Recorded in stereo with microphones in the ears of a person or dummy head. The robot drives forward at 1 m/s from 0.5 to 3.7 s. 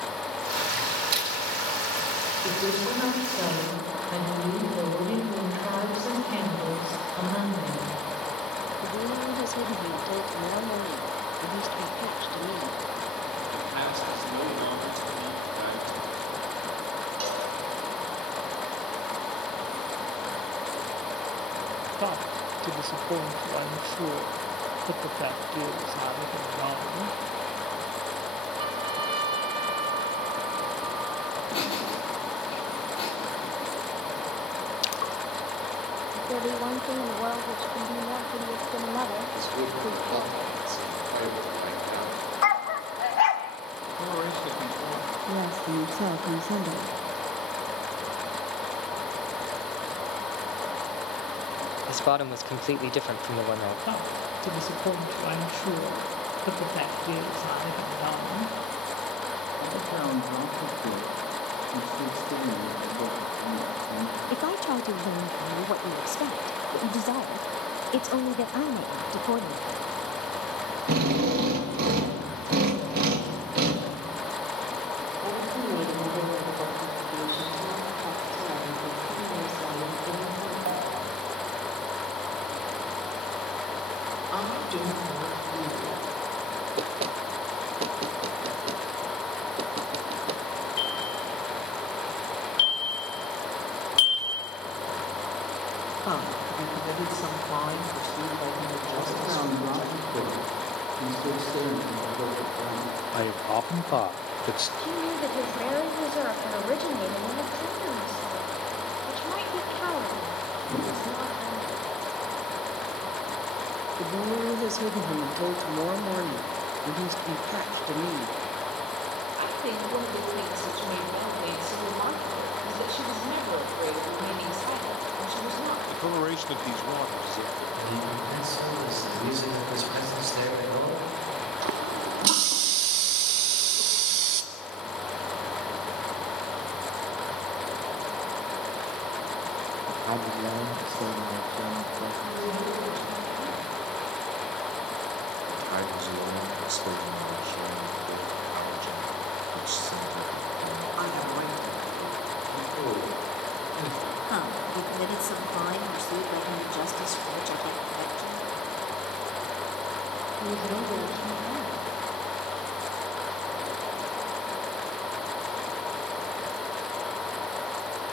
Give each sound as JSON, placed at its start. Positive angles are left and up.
{"t": 0.7, "sound": "a door slam", "side_deg": -55, "distance_m": 9.5}
{"t": 2.4, "sound": "a woman speaking", "side_deg": -15, "distance_m": 6.5}
{"t": 8.8, "sound": "a woman speaking", "side_deg": 50, "distance_m": 1.4}
{"t": 13.5, "sound": "a man speaking", "side_deg": -75, "distance_m": 4.5}
{"t": 17.2, "sound": "a cowbell", "side_deg": -30, "distance_m": 4.5}
{"t": 22.0, "sound": "a woman speaking", "side_deg": -25, "distance_m": 0.9}
{"t": 28.6, "sound": "a trumpet", "side_deg": -30, "distance_m": 2.5}
{"t": 31.4, "sound": "laughter", "side_deg": 30, "distance_m": 4.0}
{"t": 34.8, "sound": "a splash", "side_deg": 40, "distance_m": 0.9}
{"t": 36.1, "sound": "a woman speaking", "side_deg": -10, "distance_m": 0.7}
{"t": 39.3, "sound": "a man speaking", "side_deg": -50, "distance_m": 4.0}
{"t": 42.4, "sound": "a dog barking", "side_deg": 55, "distance_m": 1.8}
{"t": 43.9, "sound": "a man speaking", "side_deg": 25, "distance_m": 2.0}
{"t": 45.3, "sound": "a woman speaking", "side_deg": -35, "distance_m": 0.8}
{"t": 51.9, "sound": "a man speaking", "side_deg": 65, "distance_m": 0.7}
{"t": 53.9, "sound": "a woman speaking", "side_deg": 55, "distance_m": 2.0}
{"t": 59.6, "sound": "a man speaking", "side_deg": 65, "distance_m": 2.0}
{"t": 64.3, "sound": "a woman speaking", "side_deg": 80, "distance_m": 0.6}
{"t": 70.9, "sound": "a drill", "side_deg": -50, "distance_m": 2.5}
{"t": 75.2, "sound": "a woman speaking", "side_deg": -15, "distance_m": 4.0}
{"t": 80.7, "sound": "a pop", "side_deg": -50, "distance_m": 2.0}
{"t": 84.3, "sound": "a woman speaking", "side_deg": 0, "distance_m": 4.0}
{"t": 86.8, "sound": "knocking", "side_deg": -30, "distance_m": 0.7}
{"t": 90.8, "sound": "a bell", "side_deg": 65, "distance_m": 5.5}
{"t": 96.0, "sound": "a woman speaking", "side_deg": 15, "distance_m": 2.5}
{"t": 99.0, "sound": "a man speaking", "side_deg": -25, "distance_m": 4.5}
{"t": 103.1, "sound": "a man speaking", "side_deg": 20, "distance_m": 0.5}
{"t": 104.8, "sound": "a woman speaking", "side_deg": 5, "distance_m": 3.0}
{"t": 110.7, "sound": "a whoosh", "side_deg": 5, "distance_m": 9.5}
{"t": 114.0, "sound": "a woman speaking", "side_deg": -10, "distance_m": 1.3}
{"t": 119.4, "sound": "a woman speaking", "side_deg": -35, "distance_m": 3.5}
{"t": 125.9, "sound": "a man speaking", "side_deg": 60, "distance_m": 0.7}
{"t": 127.8, "sound": "a man speaking", "side_deg": -80, "distance_m": 5.5}
{"t": 131.6, "sound": "a running tap", "side_deg": -55, "distance_m": 0.9}
{"t": 139.9, "sound": "a man speaking", "side_deg": -25, "distance_m": 1.1}
{"t": 142.2, "sound": "a woman speaking", "side_deg": -80, "distance_m": 8.5}
{"t": 145.5, "sound": "a man speaking", "side_deg": -60, "distance_m": 1.2}
{"t": 151.0, "sound": "a man speaking", "side_deg": -70, "distance_m": 3.0}
{"t": 152.8, "sound": "a man speaking", "side_deg": 55, "distance_m": 5.0}
{"t": 154.3, "sound": "a woman speaking", "side_deg": 60, "distance_m": 3.0}
{"t": 160.4, "sound": "a woman speaking", "side_deg": -5, "distance_m": 2.5}